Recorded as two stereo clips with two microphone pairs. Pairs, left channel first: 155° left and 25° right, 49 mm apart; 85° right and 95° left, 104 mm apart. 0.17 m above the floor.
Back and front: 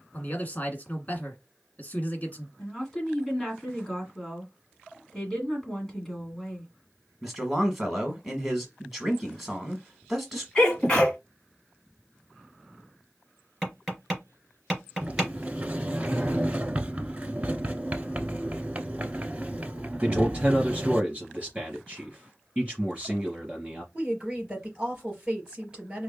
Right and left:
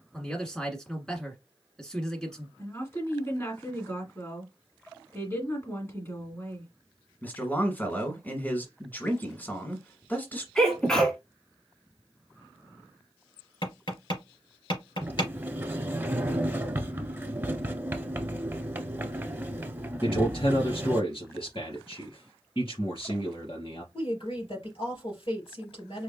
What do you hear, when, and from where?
0.1 s a man speaking: 170° right, 1.5 m
2.6 s a woman speaking: 125° right, 1.6 m
7.2 s a man speaking: 110° right, 1.1 m
10.6 s a sneeze: 160° right, 1.2 m
13.6 s tapping: 115° right, 3 m
15.0 s a sliding door: 30° left, 0.7 m
20.0 s a man speaking: 85° right, 2.5 m
23.9 s a woman speaking: 100° right, 4 m